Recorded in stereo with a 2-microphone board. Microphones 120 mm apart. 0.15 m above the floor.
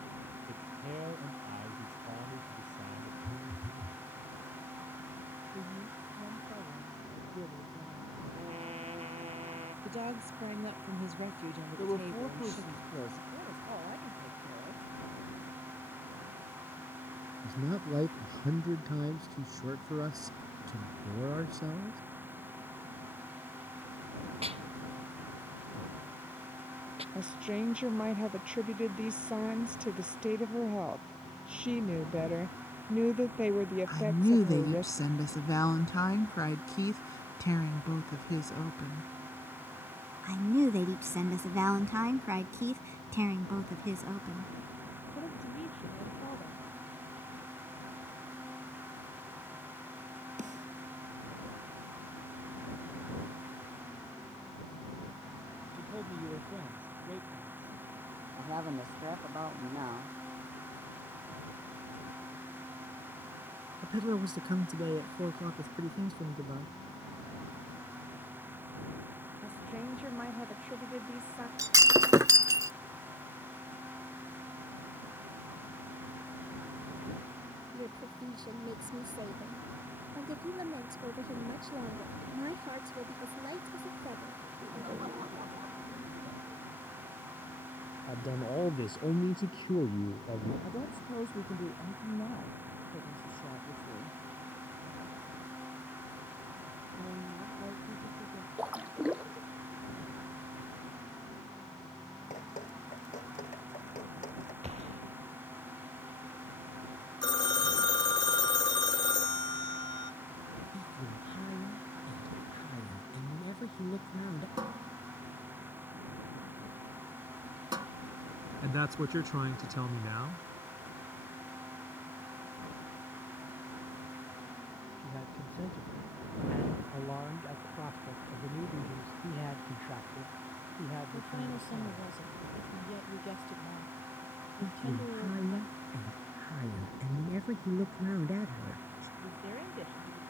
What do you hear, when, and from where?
0.5 s a man speaking: 80° right
3.2 s a phone buzzing: 50° right (ahead or behind)
5.5 s a woman speaking: 30° right (ahead or behind)
8.3 s a trumpet: 55° right (ahead or behind)
9.8 s a woman speaking: 55° right (ahead or behind)
11.8 s a woman speaking: 30° left (ahead or behind)
13.3 s a man speaking: 85° right
17.4 s a man speaking: 30° right (ahead or behind)
24.4 s dishes clattering: 50° right (ahead or behind)
27.1 s a woman speaking: 10° right (ahead or behind)
33.9 s a woman speaking: 25° left (ahead or behind)
40.2 s a woman speaking: 20° right (ahead or behind)
45.1 s a woman speaking: 55° left (ahead or behind)
50.4 s a snare drum: 75° right (ahead or behind)
55.7 s a man speaking: 10° right (ahead or behind)
58.4 s a man speaking: 35° right (ahead or behind)
63.8 s a man speaking: 40° right (ahead or behind)
69.4 s a woman speaking: 10° right (ahead or behind)
71.6 s breaking glass: 25° right (ahead or behind)
77.7 s a woman speaking: 35° right (ahead or behind)
84.4 s laughter: 45° right (ahead or behind)
88.1 s a man speaking: 40° left (ahead or behind)
90.6 s a woman speaking: 40° left (ahead or behind)
97.0 s a woman speaking: 25° right (ahead or behind)
98.6 s a splash: 10° right (ahead or behind)
102.3 s dripping: 75° left (ahead or behind)
104.6 s a gunshot: 60° right (ahead or behind)
107.2 s a phone ringing: 35° left (ahead or behind)
110.7 s a woman speaking: 40° left (ahead or behind)
114.6 s a cupboard door: 35° right (ahead or behind)
118.6 s a man speaking: 30° right (ahead or behind)
125.0 s a man speaking: 15° left (ahead or behind)
131.1 s a woman speaking: 70° left (ahead or behind)
134.6 s a woman speaking: 20° right (ahead or behind)
139.2 s a woman speaking: 75° right (ahead or behind)